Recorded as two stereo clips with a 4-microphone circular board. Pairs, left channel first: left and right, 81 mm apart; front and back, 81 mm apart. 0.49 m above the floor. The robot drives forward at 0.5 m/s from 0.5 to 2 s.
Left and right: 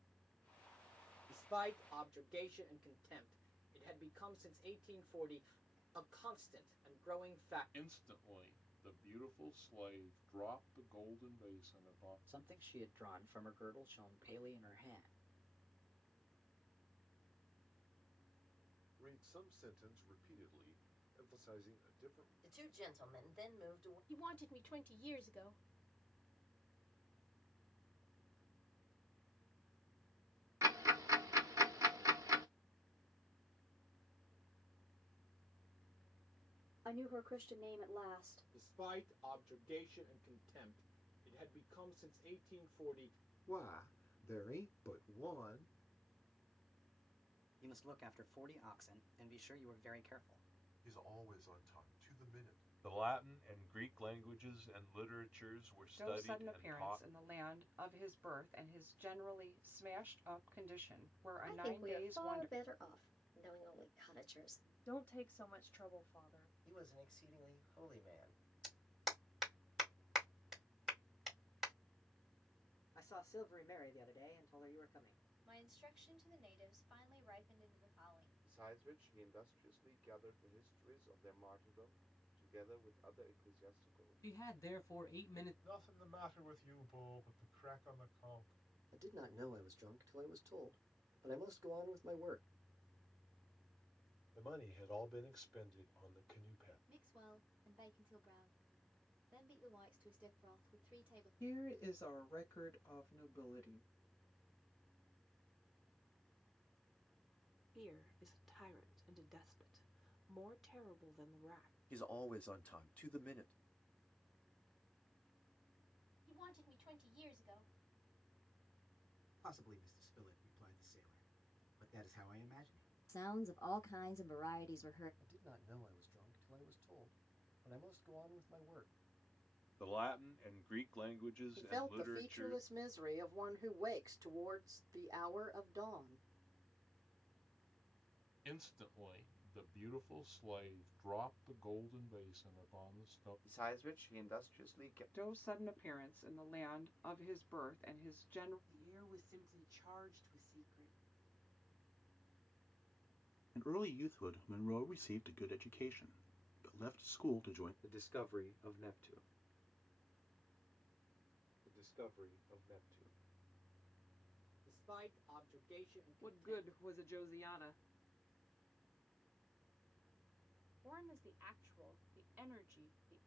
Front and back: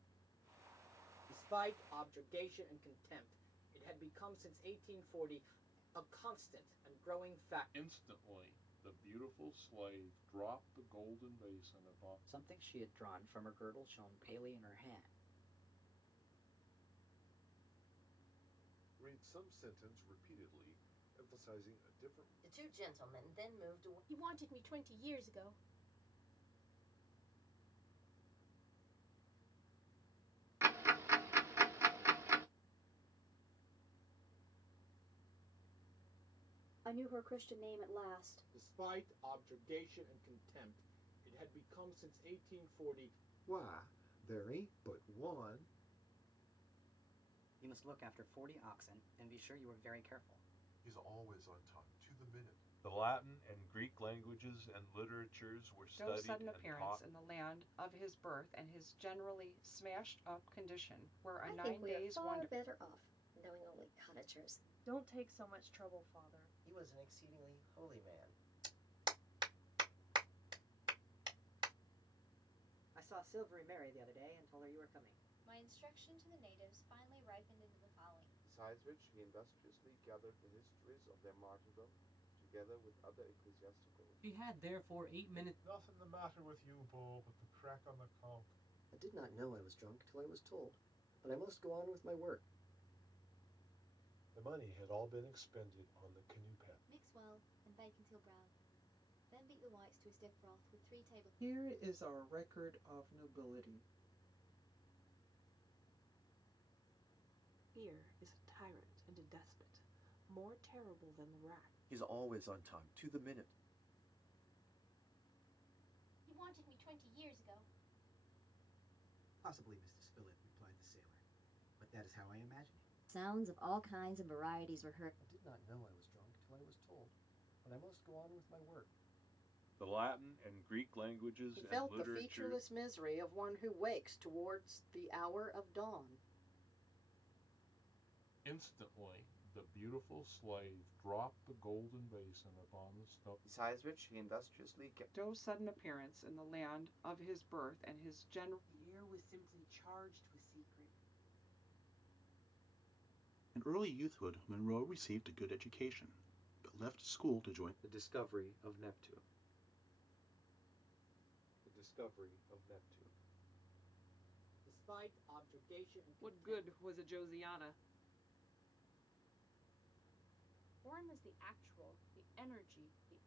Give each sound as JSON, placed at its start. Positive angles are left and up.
{"t": 1.3, "sound": "a man speaking", "azimuth_deg": -150, "distance_m": 1.3}
{"t": 7.7, "sound": "a man speaking", "azimuth_deg": 145, "distance_m": 0.9}
{"t": 12.3, "sound": "a man speaking", "azimuth_deg": -125, "distance_m": 1.0}
{"t": 19.0, "sound": "a man speaking", "azimuth_deg": -165, "distance_m": 1.7}
{"t": 22.4, "sound": "a woman speaking", "azimuth_deg": -175, "distance_m": 2.0}
{"t": 24.1, "sound": "a woman speaking", "azimuth_deg": 155, "distance_m": 0.9}
{"t": 30.6, "sound": "ticking", "azimuth_deg": -130, "distance_m": 0.7}
{"t": 36.9, "sound": "a woman speaking", "azimuth_deg": -145, "distance_m": 1.5}
{"t": 38.5, "sound": "a man speaking", "azimuth_deg": -175, "distance_m": 1.3}
{"t": 43.5, "sound": "a man speaking", "azimuth_deg": 50, "distance_m": 0.7}
{"t": 47.6, "sound": "a man speaking", "azimuth_deg": 175, "distance_m": 0.8}
{"t": 50.8, "sound": "a man speaking", "azimuth_deg": 180, "distance_m": 2.0}
{"t": 52.8, "sound": "a man speaking", "azimuth_deg": -35, "distance_m": 0.8}
{"t": 56.0, "sound": "a woman speaking", "azimuth_deg": -70, "distance_m": 1.0}
{"t": 61.5, "sound": "a woman speaking", "azimuth_deg": 175, "distance_m": 1.8}
{"t": 64.9, "sound": "a woman speaking", "azimuth_deg": 130, "distance_m": 0.8}
{"t": 66.7, "sound": "a man speaking", "azimuth_deg": 175, "distance_m": 2.0}
{"t": 68.6, "sound": "a clap", "azimuth_deg": -175, "distance_m": 1.8}
{"t": 73.0, "sound": "a man speaking", "azimuth_deg": 135, "distance_m": 1.5}
{"t": 75.5, "sound": "a woman speaking", "azimuth_deg": -170, "distance_m": 2.5}
{"t": 78.4, "sound": "a man speaking", "azimuth_deg": -160, "distance_m": 1.7}
{"t": 84.2, "sound": "a man speaking", "azimuth_deg": 140, "distance_m": 1.7}
{"t": 85.6, "sound": "a man speaking", "azimuth_deg": -170, "distance_m": 2.0}
{"t": 88.9, "sound": "a man speaking", "azimuth_deg": -135, "distance_m": 1.3}
{"t": 94.3, "sound": "a man speaking", "azimuth_deg": 175, "distance_m": 1.8}
{"t": 96.9, "sound": "a woman speaking", "azimuth_deg": -160, "distance_m": 1.4}
{"t": 101.4, "sound": "a woman speaking", "azimuth_deg": 145, "distance_m": 1.2}
{"t": 107.8, "sound": "a woman speaking", "azimuth_deg": -175, "distance_m": 1.1}
{"t": 111.9, "sound": "a man speaking", "azimuth_deg": 145, "distance_m": 0.7}
{"t": 116.3, "sound": "a woman speaking", "azimuth_deg": -175, "distance_m": 2.0}
{"t": 119.4, "sound": "a man speaking", "azimuth_deg": 180, "distance_m": 2.0}
{"t": 123.1, "sound": "a woman speaking", "azimuth_deg": 120, "distance_m": 1.2}
{"t": 125.2, "sound": "a man speaking", "azimuth_deg": -45, "distance_m": 1.0}
{"t": 129.8, "sound": "a man speaking", "azimuth_deg": 150, "distance_m": 0.7}
{"t": 131.6, "sound": "a woman speaking", "azimuth_deg": -100, "distance_m": 1.2}
{"t": 138.4, "sound": "a man speaking", "azimuth_deg": -15, "distance_m": 0.9}
{"t": 143.4, "sound": "a man speaking", "azimuth_deg": 150, "distance_m": 1.0}
{"t": 145.1, "sound": "a woman speaking", "azimuth_deg": 80, "distance_m": 0.8}
{"t": 148.7, "sound": "a woman speaking", "azimuth_deg": -125, "distance_m": 1.7}
{"t": 153.6, "sound": "a man speaking", "azimuth_deg": 85, "distance_m": 0.7}
{"t": 157.8, "sound": "a man speaking", "azimuth_deg": 115, "distance_m": 1.3}
{"t": 161.7, "sound": "a man speaking", "azimuth_deg": -140, "distance_m": 1.2}
{"t": 164.7, "sound": "a man speaking", "azimuth_deg": -165, "distance_m": 1.2}
{"t": 166.2, "sound": "a woman speaking", "azimuth_deg": 100, "distance_m": 0.7}
{"t": 170.8, "sound": "a woman speaking", "azimuth_deg": -70, "distance_m": 0.8}